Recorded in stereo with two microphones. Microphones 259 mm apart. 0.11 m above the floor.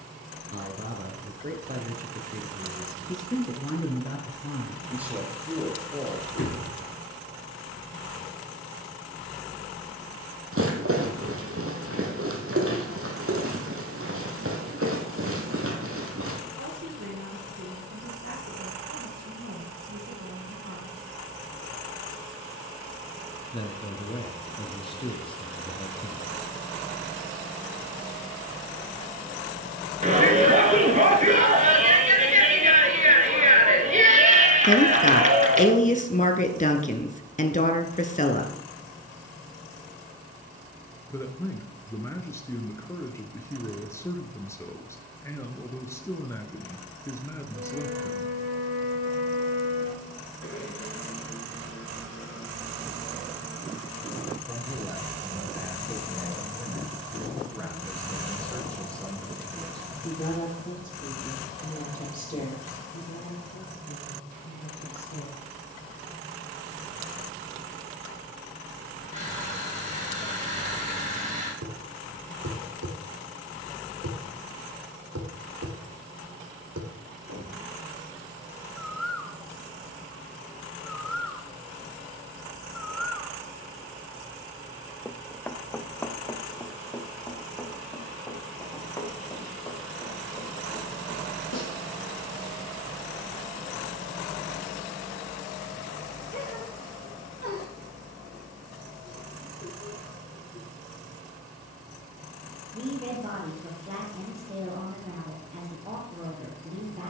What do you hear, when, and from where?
0.5 s a man speaking: 35° right (ahead or behind), 1.4 m
3.1 s a man speaking: 15° left (ahead or behind), 1.6 m
4.9 s a man speaking: 5° right (ahead or behind), 2 m
6.3 s a door slam: 70° left (ahead or behind), 4 m
10.5 s a rattle: 60° right (ahead or behind), 2.0 m
16.6 s a woman speaking: 65° right (ahead or behind), 3.5 m
23.5 s a man speaking: 20° left (ahead or behind), 1.5 m
30.0 s a shout: 30° right (ahead or behind), 1.7 m
34.7 s a woman speaking: 30° left (ahead or behind), 1.3 m
41.1 s a man speaking: 10° left (ahead or behind), 1.3 m
47.5 s a flute: 45° right (ahead or behind), 2.5 m
50.4 s a blender: 70° left (ahead or behind), 6 m
54.5 s a man speaking: 5° left (ahead or behind), 3.5 m
60.0 s a woman speaking: 30° left (ahead or behind), 4 m
62.9 s a woman speaking: 60° left (ahead or behind), 2.5 m
69.1 s crushing: 30° right (ahead or behind), 4 m
71.6 s a thud: 75° right (ahead or behind), 1.7 m
77.3 s knocking: 80° right, 7 m
78.8 s a bird: centre (ahead or behind), 1.1 m
85.0 s running footsteps: 5° left (ahead or behind), 0.6 m; by 91.4 s 10° left (ahead or behind), 4.5 m
91.5 s a snare drum: 75° left (ahead or behind), 2 m
96.3 s a gasp: 40° left (ahead or behind), 3 m
102.7 s a woman speaking: 25° right (ahead or behind), 3 m